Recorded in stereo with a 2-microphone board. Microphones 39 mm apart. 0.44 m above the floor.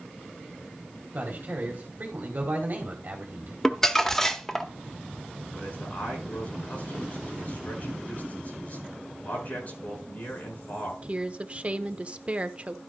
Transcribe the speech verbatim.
Scottish Terriers frequently go by the name of Aberdeen. But as the eye grows accustomed to the stretching distances, objects both near and far, tears of shame and despair choke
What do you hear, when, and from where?
1.1 s a man speaking: 45° right (ahead or behind), 2.5 m
3.6 s crumpling: 10° left (ahead or behind), 1.0 m
5.5 s a man speaking: 40° left (ahead or behind), 6.5 m
11.0 s a woman speaking: 30° right (ahead or behind), 0.8 m